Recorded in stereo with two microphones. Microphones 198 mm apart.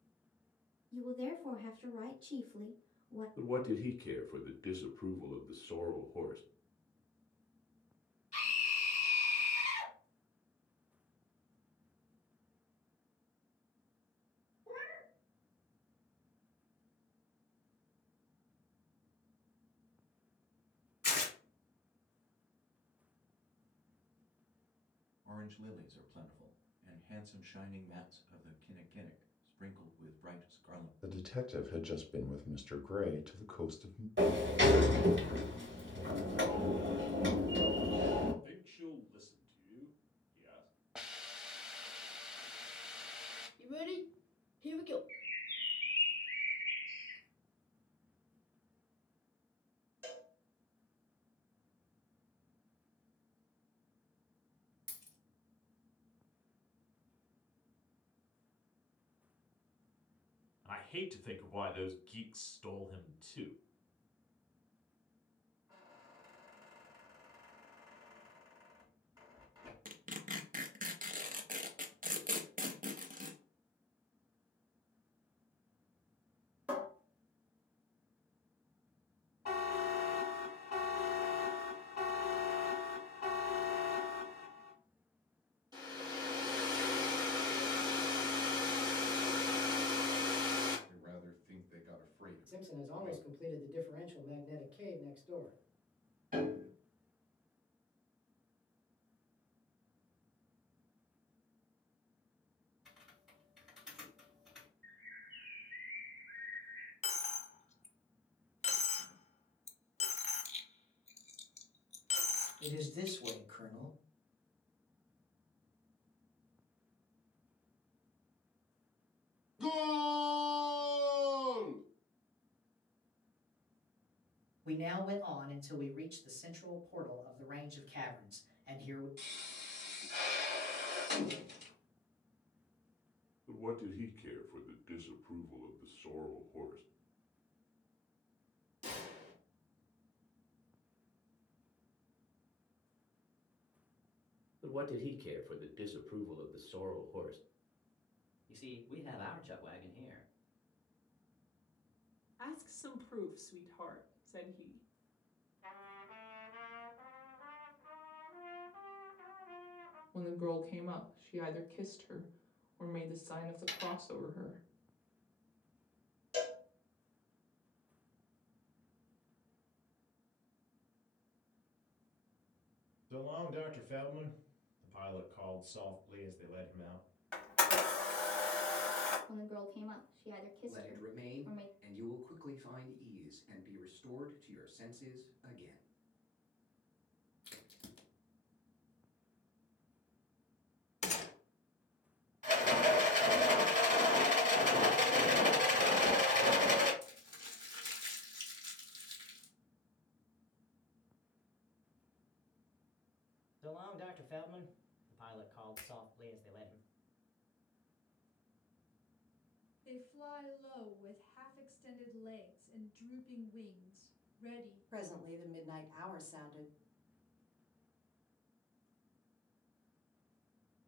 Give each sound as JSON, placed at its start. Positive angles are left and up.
{"t": 0.9, "sound": "a woman speaking", "side_deg": -25, "distance_m": 1.1}
{"t": 3.4, "sound": "a man speaking", "side_deg": 20, "distance_m": 0.8}
{"t": 8.3, "sound": "a scream", "side_deg": 35, "distance_m": 1.0}
{"t": 14.7, "sound": "a cat meowing", "side_deg": 20, "distance_m": 1.4}
{"t": 21.0, "sound": "tearing paper", "side_deg": 55, "distance_m": 0.9}
{"t": 25.2, "sound": "a man speaking", "side_deg": -55, "distance_m": 2.5}
{"t": 31.0, "sound": "a man speaking", "side_deg": -5, "distance_m": 0.8}
{"t": 34.2, "sound": "a sliding door", "side_deg": -70, "distance_m": 0.7}
{"t": 38.4, "sound": "a man speaking", "side_deg": -30, "distance_m": 1.5}
{"t": 41.0, "sound": "a hiss", "side_deg": -5, "distance_m": 0.5}
{"t": 43.6, "sound": "a child speaking", "side_deg": 30, "distance_m": 0.6}
{"t": 45.1, "sound": "a bird", "side_deg": 15, "distance_m": 0.9}
{"t": 50.0, "sound": "a cowbell", "side_deg": -10, "distance_m": 1.6}
{"t": 54.9, "sound": "a dropped coin", "side_deg": -70, "distance_m": 1.4}
{"t": 60.6, "sound": "a man speaking", "side_deg": 5, "distance_m": 1.0}
{"t": 65.7, "sound": "a squeak", "side_deg": -20, "distance_m": 2.5}
{"t": 69.8, "sound": "tearing paper", "side_deg": -45, "distance_m": 0.5}
{"t": 76.7, "sound": "a cupboard door", "side_deg": -10, "distance_m": 1.0}
{"t": 79.5, "sound": "a buzzer", "side_deg": 50, "distance_m": 0.6}
{"t": 85.7, "sound": "a hair dryer", "side_deg": -20, "distance_m": 1.6}
{"t": 90.9, "sound": "a man speaking", "side_deg": -45, "distance_m": 1.7}
{"t": 92.5, "sound": "a man speaking", "side_deg": -5, "distance_m": 1.6}
{"t": 96.3, "sound": "a piano", "side_deg": -40, "distance_m": 1.0}
{"t": 102.8, "sound": "typing on a keyboard", "side_deg": 0, "distance_m": 2.0}
{"t": 104.8, "sound": "a bird", "side_deg": -50, "distance_m": 2.5}
{"t": 107.0, "sound": "a dropped coin", "side_deg": 35, "distance_m": 0.5}
{"t": 112.6, "sound": "a man speaking", "side_deg": -30, "distance_m": 1.6}
{"t": 119.6, "sound": "a shout", "side_deg": 0, "distance_m": 1.1}
{"t": 124.7, "sound": "a man speaking", "side_deg": -55, "distance_m": 2.0}
{"t": 129.2, "sound": "a pop", "side_deg": -50, "distance_m": 2.0}
{"t": 133.5, "sound": "a man speaking", "side_deg": 15, "distance_m": 1.0}
{"t": 138.8, "sound": "a gunshot", "side_deg": -40, "distance_m": 1.6}
{"t": 144.6, "sound": "a man speaking", "side_deg": -20, "distance_m": 0.9}
{"t": 148.5, "sound": "a man speaking", "side_deg": 35, "distance_m": 1.2}
{"t": 152.4, "sound": "a woman speaking", "side_deg": 20, "distance_m": 0.8}
{"t": 155.6, "sound": "a trumpet", "side_deg": -35, "distance_m": 2.0}
{"t": 160.1, "sound": "a woman speaking", "side_deg": 10, "distance_m": 1.0}
{"t": 163.7, "sound": "a dropped coin", "side_deg": -65, "distance_m": 1.0}
{"t": 166.3, "sound": "a cowbell", "side_deg": -30, "distance_m": 2.0}
{"t": 173.1, "sound": "a man speaking", "side_deg": -40, "distance_m": 1.4}
{"t": 177.3, "sound": "a camera shutter", "side_deg": 5, "distance_m": 1.2}
{"t": 179.3, "sound": "a woman speaking", "side_deg": -25, "distance_m": 1.3}
{"t": 180.7, "sound": "a man speaking", "side_deg": -35, "distance_m": 2.5}
{"t": 187.4, "sound": "a crack", "side_deg": 25, "distance_m": 1.0}
{"t": 191.0, "sound": "a gunshot", "side_deg": 35, "distance_m": 0.7}
{"t": 192.4, "sound": "a rattle", "side_deg": -40, "distance_m": 1.4}
{"t": 197.0, "sound": "crumpling", "side_deg": -20, "distance_m": 1.1}
{"t": 203.6, "sound": "a man speaking", "side_deg": 5, "distance_m": 1.3}
{"t": 205.8, "sound": "a finger snap", "side_deg": 20, "distance_m": 0.6}
{"t": 209.8, "sound": "a woman speaking", "side_deg": 25, "distance_m": 0.9}
{"t": 214.9, "sound": "a woman speaking", "side_deg": -20, "distance_m": 1.1}